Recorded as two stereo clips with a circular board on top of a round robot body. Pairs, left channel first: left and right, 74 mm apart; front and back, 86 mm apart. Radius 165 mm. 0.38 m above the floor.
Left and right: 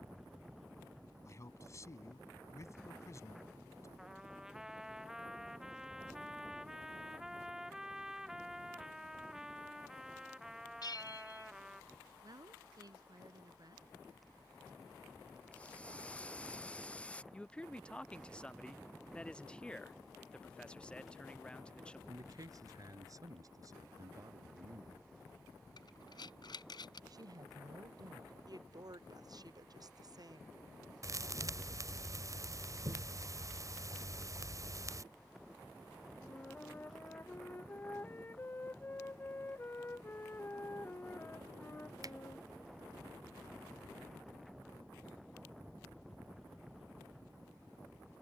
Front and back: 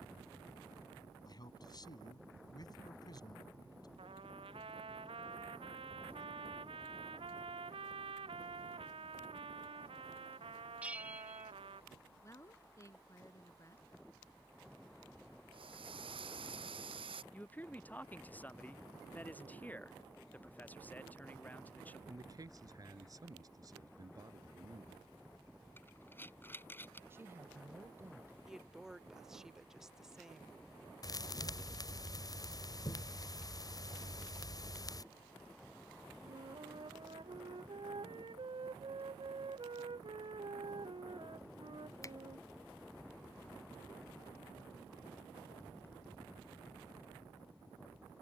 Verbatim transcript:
I hope to see you with your prisoner. Well, they inquired in a breath. You appear to be talking to somebody that isn't here, the professor said, turning round to the children. In the case's hand, summons to sit from bottom of the room. She had no doubt. He adored Bathsheba just the same.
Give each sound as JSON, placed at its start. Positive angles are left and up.
{"t": 1.2, "sound": "a man speaking", "azimuth_deg": 40}
{"t": 4.0, "sound": "a trumpet", "azimuth_deg": -175}
{"t": 10.8, "sound": "a bell", "azimuth_deg": 105}
{"t": 12.2, "sound": "a woman speaking", "azimuth_deg": -55}
{"t": 15.5, "sound": "a hiss", "azimuth_deg": 165}
{"t": 17.3, "sound": "a man speaking", "azimuth_deg": 35}
{"t": 22.1, "sound": "a man speaking", "azimuth_deg": -130}
{"t": 25.8, "sound": "breathing", "azimuth_deg": 65}
{"t": 27.1, "sound": "a woman speaking", "azimuth_deg": -120}
{"t": 28.5, "sound": "a woman speaking", "azimuth_deg": -95}
{"t": 31.0, "sound": "a thud", "azimuth_deg": -45}
{"t": 36.2, "sound": "a flute", "azimuth_deg": 155}
{"t": 42.0, "sound": "a finger snap", "azimuth_deg": -55}